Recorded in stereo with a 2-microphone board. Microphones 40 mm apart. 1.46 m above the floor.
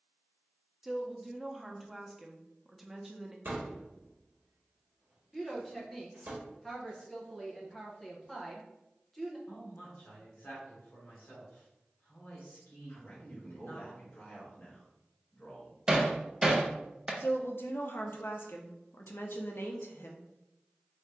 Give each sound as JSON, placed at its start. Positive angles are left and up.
{"t": 0.8, "sound": "a woman speaking", "side_deg": -10, "distance_m": 0.6}
{"t": 3.5, "sound": "a thud", "side_deg": -55, "distance_m": 1.4}
{"t": 5.3, "sound": "a woman speaking", "side_deg": 5, "distance_m": 1.0}
{"t": 9.5, "sound": "a man speaking", "side_deg": 60, "distance_m": 1.4}
{"t": 12.9, "sound": "a man speaking", "side_deg": 35, "distance_m": 1.5}
{"t": 15.9, "sound": "hammering", "side_deg": -20, "distance_m": 0.6}
{"t": 17.2, "sound": "a woman speaking", "side_deg": 70, "distance_m": 0.6}